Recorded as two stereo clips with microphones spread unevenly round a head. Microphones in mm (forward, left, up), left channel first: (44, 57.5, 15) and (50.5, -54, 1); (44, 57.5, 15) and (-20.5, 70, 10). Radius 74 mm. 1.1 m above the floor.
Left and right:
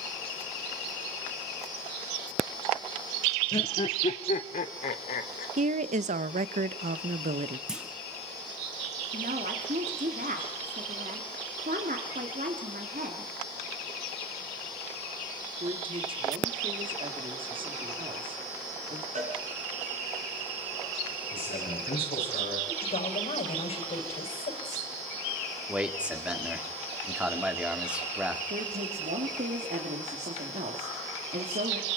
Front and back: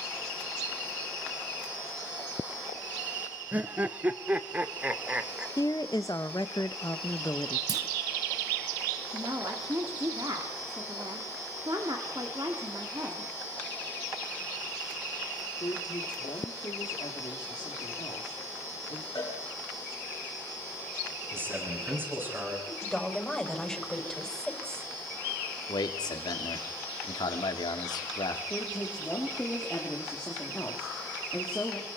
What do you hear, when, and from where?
3.5 s laughter: 135° left, 0.7 m; by 5.5 s 105° left, 1.5 m
5.6 s a woman speaking: 75° right, 0.7 m
7.7 s a clunk: 170° right, 1.0 m
9.1 s a woman speaking: 125° right, 1.9 m
15.6 s a man speaking: 50° right, 3 m
19.1 s a cowbell: 75° right, 3 m
21.3 s a man speaking: 115° left, 7.5 m
22.7 s a woman speaking: 70° left, 6.5 m
25.7 s a man speaking: 5° right, 3 m
28.5 s a man speaking: 90° right, 3 m